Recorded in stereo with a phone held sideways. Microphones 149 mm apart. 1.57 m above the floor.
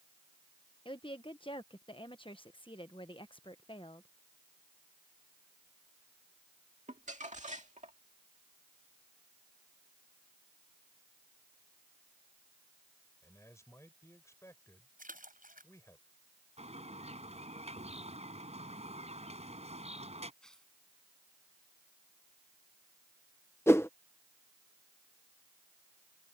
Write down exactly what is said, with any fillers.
It would be a good joke if the amateur succeeded where the expert failed. And as might be expected, we have...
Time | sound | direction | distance
0.8 | a woman speaking | 35° left (ahead or behind) | ?
6.9 | crumpling | 55° right (ahead or behind) | ?
13.2 | a man speaking | 20° left (ahead or behind) | ?
15.0 | a splash | 65° right (ahead or behind) | ?
16.6 | a bird | 45° right (ahead or behind) | ?
20.4 | tearing paper | 5° left (ahead or behind) | ?
23.7 | a whoosh | 15° left (ahead or behind) | ?